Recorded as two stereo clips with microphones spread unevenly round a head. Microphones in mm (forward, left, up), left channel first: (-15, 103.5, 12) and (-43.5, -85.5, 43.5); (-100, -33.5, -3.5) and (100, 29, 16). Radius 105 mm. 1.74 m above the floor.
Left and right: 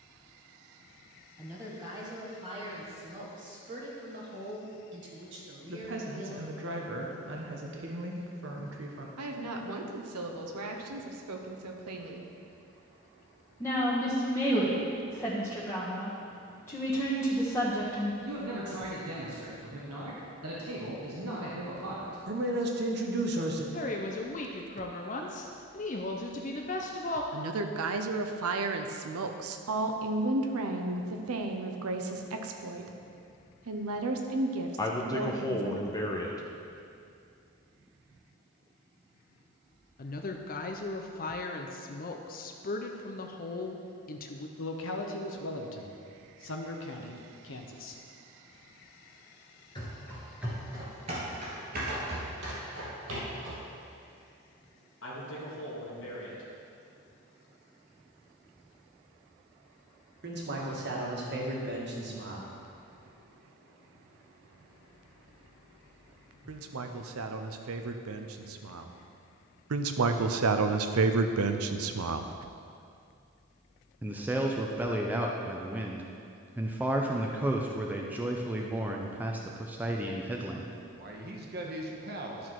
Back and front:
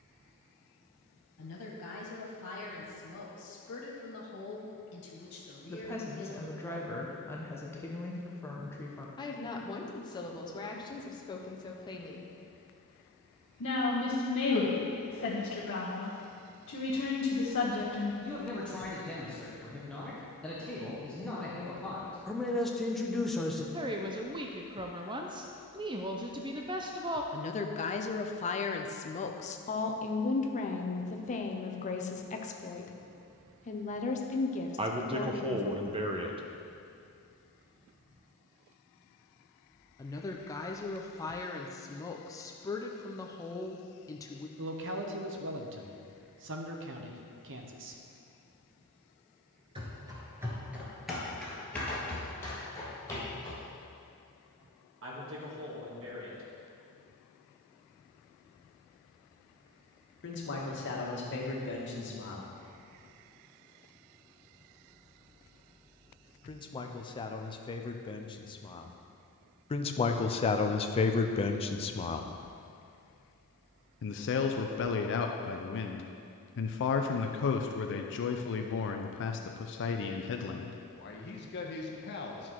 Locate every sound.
1.4 s a woman speaking: straight behind, 2 m; by 6.6 s 100° right, 2.5 m
5.7 s a woman speaking: 80° right, 1.0 m
9.2 s a woman speaking: 90° right, 1.1 m
13.6 s a woman speaking: 165° left, 1.4 m
18.2 s a man speaking: 75° right, 1.3 m
22.3 s a man speaking: 70° right, 0.8 m
23.7 s a woman speaking: 50° left, 0.5 m
27.3 s a woman speaking: 100° right, 0.7 m
29.7 s a woman speaking: 105° right, 0.9 m
34.8 s a man speaking: 5° left, 0.7 m
40.0 s a woman speaking: 120° left, 0.6 m
44.6 s a man speaking: 50° left, 0.9 m
49.8 s running footsteps: 15° left, 1.8 m; by 53.6 s 85° right, 4.5 m
55.0 s a man speaking: 45° left, 2 m
60.2 s a man speaking: 125° right, 1.7 m
66.5 s a man speaking: 90° right, 0.7 m
69.7 s a man speaking: 95° right, 0.6 m
74.0 s a man speaking: 170° right, 0.6 m
81.0 s a man speaking: 125° right, 1.3 m